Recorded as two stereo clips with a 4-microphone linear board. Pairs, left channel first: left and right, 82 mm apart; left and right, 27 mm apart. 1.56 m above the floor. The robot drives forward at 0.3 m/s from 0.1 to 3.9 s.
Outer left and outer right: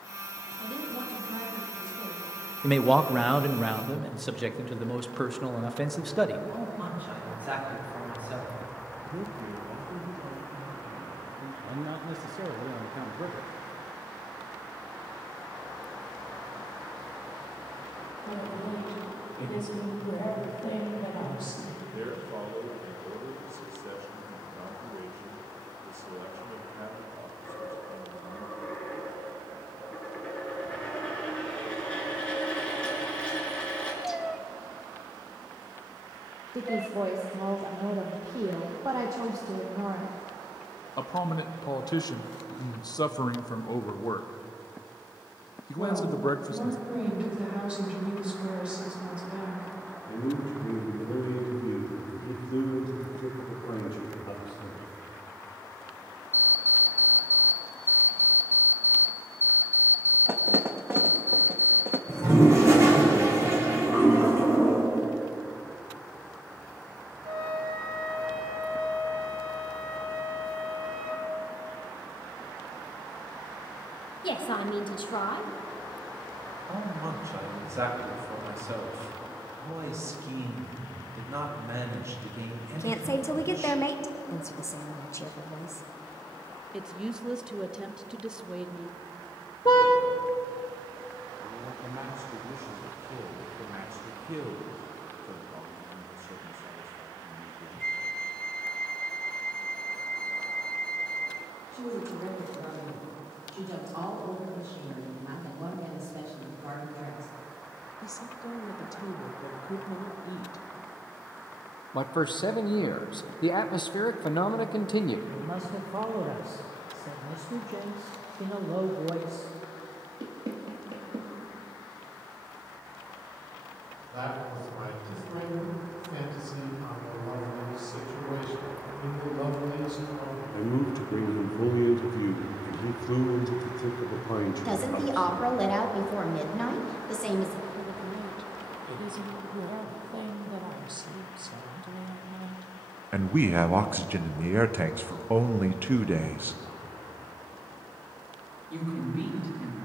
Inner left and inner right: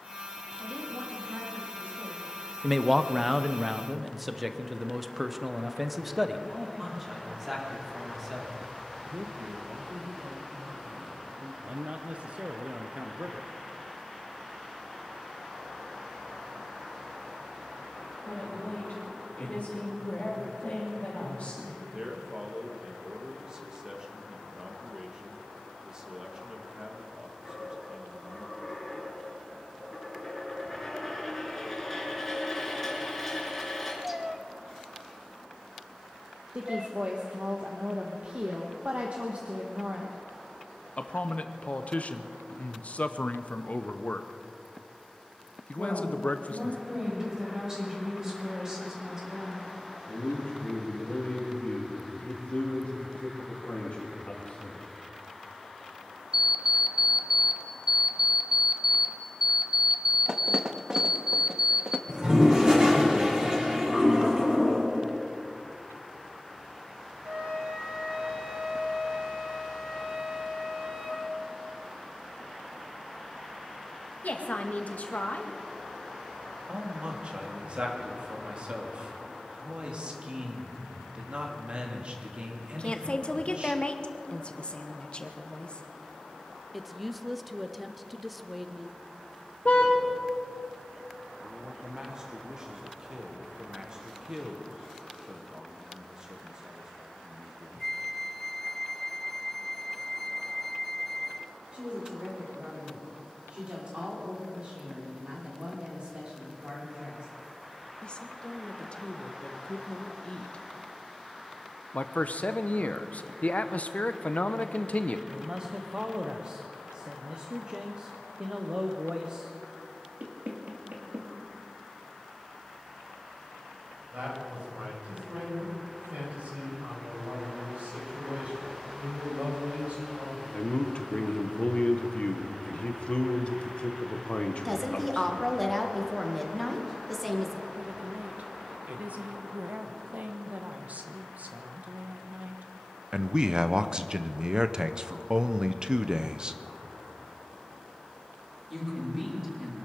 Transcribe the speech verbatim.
You may walk round and round them and subject them to the most personal and offensive study. Exactly for myself. I'm not necessarily on account of Bridget. It is for everything that I've seen. There followed an orderly succession of inauguration, the selection of cabinet officers, and the Dickie's voice held a note of appeal, but I chose to ignore it. A prominent politician suffering from overwork. He glanced well, at the breakfast. North Green moved the house in Geneva Square six months back. Yes, I mean to try. How much I exacted for myself. Boy scheme did not manage to gain any... Can't say till we get there, mate, answered the sailor in a cheerful voice. It's useless to attempt to dissuade me. What the master wishes to kill, the master kills. She was a terrific runner. She jumps all over the machinery, and I had one man especially guarding the rest. He sat down at the table, but could not eat. Like for seven years, the atmospheric phenomena continued. It must have followed us, said Mister Jenks in a low voice. That was my different fantasy on a lovely situation. In the loveliest of I moved to bring him fully into view. He flew into the tip of a pine tree. Doesn't the opera let out before midnight? The same as... It is a rare thing that I sleep soundly at night. And we have oxygen in the air tanks for only two days. You can beat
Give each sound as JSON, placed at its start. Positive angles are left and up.
{"t": 0.6, "sound": "a woman speaking", "side_deg": -85, "distance_m": 3.5}
{"t": 2.6, "sound": "a man speaking", "side_deg": 5, "distance_m": 0.5}
{"t": 6.5, "sound": "a man speaking", "side_deg": -20, "distance_m": 4.0}
{"t": 9.1, "sound": "a man speaking", "side_deg": -50, "distance_m": 1.5}
{"t": 11.6, "sound": "a man speaking", "side_deg": -50, "distance_m": 0.7}
{"t": 18.2, "sound": "a woman speaking", "side_deg": 60, "distance_m": 3.5}
{"t": 21.9, "sound": "a man speaking", "side_deg": -35, "distance_m": 2.0}
{"t": 27.4, "sound": "a dropped coin", "side_deg": 15, "distance_m": 3.5}
{"t": 34.0, "sound": "a cat meowing", "side_deg": -5, "distance_m": 0.9}
{"t": 36.5, "sound": "a woman speaking", "side_deg": -45, "distance_m": 1.3}
{"t": 41.0, "sound": "a man speaking", "side_deg": 55, "distance_m": 0.7}
{"t": 45.8, "sound": "a woman speaking", "side_deg": -15, "distance_m": 6.5}
{"t": 50.1, "sound": "a man speaking", "side_deg": 65, "distance_m": 3.0}
{"t": 56.3, "sound": "an alarm clock", "side_deg": -30, "distance_m": 1.0}
{"t": 62.1, "sound": "a toilet flushing", "side_deg": -35, "distance_m": 5.0}
{"t": 67.2, "sound": "a flute", "side_deg": -85, "distance_m": 3.5}
{"t": 74.2, "sound": "a woman speaking", "side_deg": 75, "distance_m": 1.7}
{"t": 76.7, "sound": "a man speaking", "side_deg": -35, "distance_m": 2.5}
{"t": 82.7, "sound": "a woman speaking", "side_deg": 35, "distance_m": 1.2}
{"t": 86.7, "sound": "a woman speaking", "side_deg": -10, "distance_m": 0.8}
{"t": 89.7, "sound": "a car horn", "side_deg": 65, "distance_m": 3.0}
{"t": 91.4, "sound": "a man speaking", "side_deg": -30, "distance_m": 1.3}
{"t": 97.8, "sound": "a flute", "side_deg": 10, "distance_m": 0.6}
{"t": 101.7, "sound": "a woman speaking", "side_deg": -40, "distance_m": 5.0}
{"t": 108.0, "sound": "a woman speaking", "side_deg": 45, "distance_m": 1.3}
{"t": 111.9, "sound": "a man speaking", "side_deg": 65, "distance_m": 0.9}
{"t": 115.3, "sound": "a man speaking", "side_deg": -40, "distance_m": 1.0}
{"t": 120.2, "sound": "knocking", "side_deg": -65, "distance_m": 2.0}
{"t": 124.1, "sound": "a man speaking", "side_deg": -60, "distance_m": 7.5}
{"t": 130.5, "sound": "a man speaking", "side_deg": 55, "distance_m": 1.3}
{"t": 134.7, "sound": "a woman speaking", "side_deg": 10, "distance_m": 1.8}
{"t": 137.8, "sound": "a woman speaking", "side_deg": -70, "distance_m": 1.3}
{"t": 143.1, "sound": "a man speaking", "side_deg": -25, "distance_m": 0.5}
{"t": 148.7, "sound": "a woman speaking", "side_deg": -20, "distance_m": 4.0}